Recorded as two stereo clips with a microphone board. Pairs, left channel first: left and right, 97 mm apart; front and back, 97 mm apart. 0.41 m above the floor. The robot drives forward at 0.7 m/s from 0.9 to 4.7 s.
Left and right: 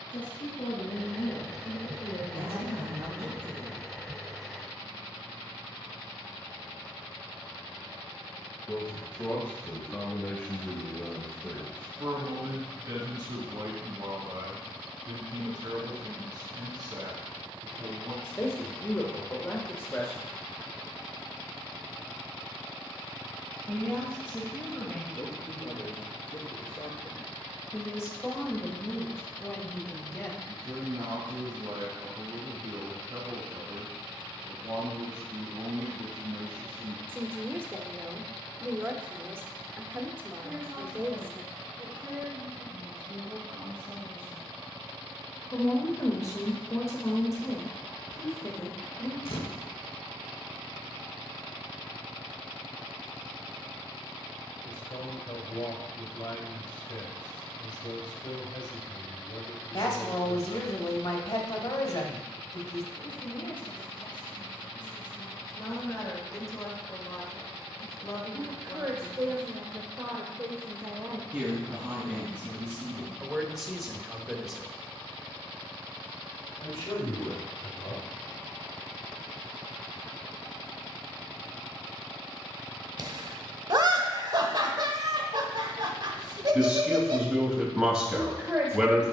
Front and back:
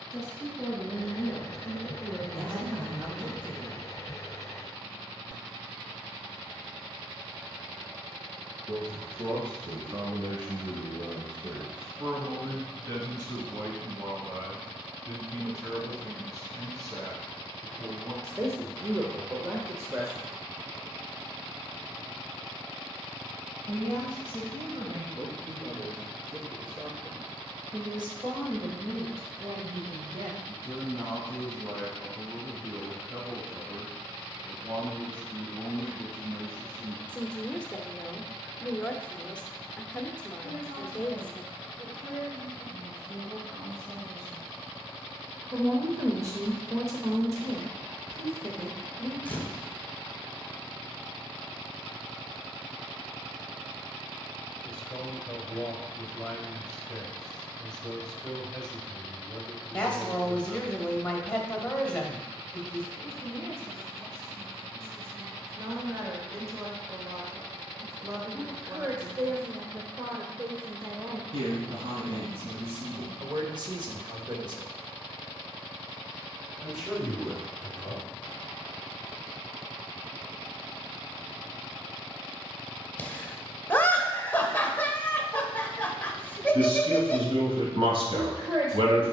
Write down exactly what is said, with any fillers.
Just before the new year, he appeared in That's my cinema. number two. Well, for us, it's a combination of the United States. For a moment, Desmond stood white and wild-eyed, then became a terrible phoenix and sat before once. Space is beautiful, but lack expression. When he asks if he ever made both together, just for something. He respond with meat when he can get it. Turning now to his right up a little hill, pebble covered, upon which the only pertinacious and 请注意声明，New York Times, a coming tomorrow with David Smith. Declare independence, we work on salvation. For more information or to volunteer, please visit link. The sculk of walk with lagging steps, as though still hesitating whether to Basketball was usually my pet diversion. Kiki's is the universal suggestion of Christmas life. Not a matter of intellect or logic. It's loving. When courage fails me at the thought of facing Diana. Here, the high banks are receding. A word in season, how good is it? I'm sure you would, Pippa. The skiff was built at Moscow, where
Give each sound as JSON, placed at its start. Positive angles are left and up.
{"t": 0.1, "sound": "a woman speaking", "azimuth_deg": 60, "distance_m": 4.0}
{"t": 2.3, "sound": "a man speaking", "azimuth_deg": -95, "distance_m": 3.0}
{"t": 8.7, "sound": "a man speaking", "azimuth_deg": 155, "distance_m": 1.6}
{"t": 12.0, "sound": "a man speaking", "azimuth_deg": -135, "distance_m": 3.5}
{"t": 18.2, "sound": "a man speaking", "azimuth_deg": 140, "distance_m": 1.2}
{"t": 23.7, "sound": "a woman speaking", "azimuth_deg": 155, "distance_m": 1.7}
{"t": 25.1, "sound": "a man speaking", "azimuth_deg": 115, "distance_m": 4.0}
{"t": 27.7, "sound": "a woman speaking", "azimuth_deg": 150, "distance_m": 2.0}
{"t": 30.4, "sound": "a man speaking", "azimuth_deg": -130, "distance_m": 3.5}
{"t": 37.1, "sound": "a woman speaking", "azimuth_deg": -60, "distance_m": 0.8}
{"t": 40.4, "sound": "a woman speaking", "azimuth_deg": -165, "distance_m": 3.5}
{"t": 45.5, "sound": "a woman speaking", "azimuth_deg": 135, "distance_m": 1.2}
{"t": 49.2, "sound": "a camera shutter", "azimuth_deg": 70, "distance_m": 1.2}
{"t": 54.6, "sound": "a man speaking", "azimuth_deg": 85, "distance_m": 2.0}
{"t": 59.7, "sound": "a woman speaking", "azimuth_deg": 75, "distance_m": 2.0}
{"t": 62.9, "sound": "a woman speaking", "azimuth_deg": 120, "distance_m": 3.5}
{"t": 65.4, "sound": "a woman speaking", "azimuth_deg": 135, "distance_m": 1.6}
{"t": 68.3, "sound": "a woman speaking", "azimuth_deg": -135, "distance_m": 1.1}
{"t": 71.3, "sound": "a man speaking", "azimuth_deg": -160, "distance_m": 3.0}
{"t": 73.2, "sound": "a man speaking", "azimuth_deg": 180, "distance_m": 1.4}
{"t": 76.6, "sound": "a man speaking", "azimuth_deg": 95, "distance_m": 2.5}
{"t": 83.0, "sound": "laughter", "azimuth_deg": -65, "distance_m": 1.2}
{"t": 86.5, "sound": "a man speaking", "azimuth_deg": -170, "distance_m": 2.5}
{"t": 88.1, "sound": "a woman speaking", "azimuth_deg": -145, "distance_m": 1.5}